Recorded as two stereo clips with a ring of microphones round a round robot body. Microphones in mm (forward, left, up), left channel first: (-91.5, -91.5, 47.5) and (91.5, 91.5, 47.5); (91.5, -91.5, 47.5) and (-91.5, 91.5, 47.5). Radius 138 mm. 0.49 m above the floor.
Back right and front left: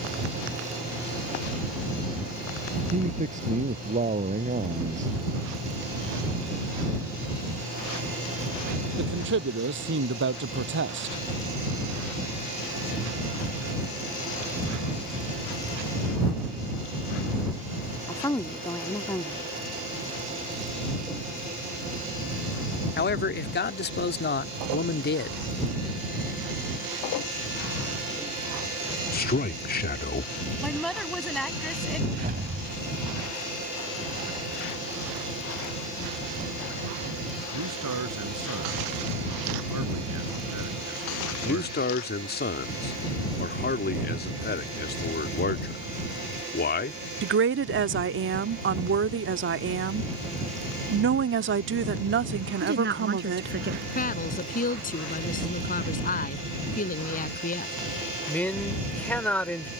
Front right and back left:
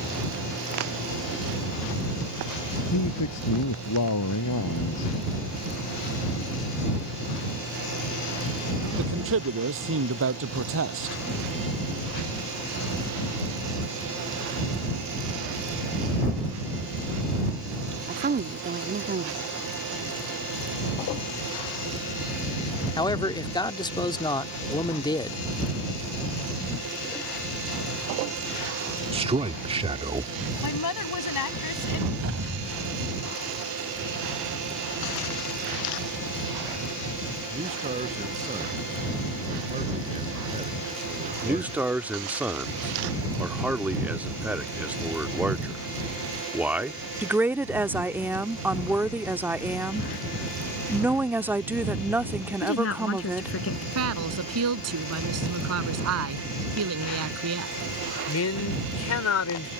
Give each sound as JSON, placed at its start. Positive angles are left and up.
{"t": 2.9, "sound": "a man speaking", "azimuth_deg": -20}
{"t": 9.0, "sound": "a man speaking", "azimuth_deg": 95}
{"t": 18.1, "sound": "a woman speaking", "azimuth_deg": 155}
{"t": 23.0, "sound": "a man speaking", "azimuth_deg": -110}
{"t": 29.1, "sound": "a man speaking", "azimuth_deg": -165}
{"t": 30.6, "sound": "a woman speaking", "azimuth_deg": -45}
{"t": 32.1, "sound": "a whoosh", "azimuth_deg": 100}
{"t": 37.5, "sound": "a man speaking", "azimuth_deg": 70}
{"t": 41.4, "sound": "a man speaking", "azimuth_deg": -145}
{"t": 47.2, "sound": "a woman speaking", "azimuth_deg": 55}
{"t": 52.6, "sound": "a woman speaking", "azimuth_deg": -5}
{"t": 54.0, "sound": "a woman speaking", "azimuth_deg": 165}
{"t": 58.3, "sound": "a man speaking", "azimuth_deg": -50}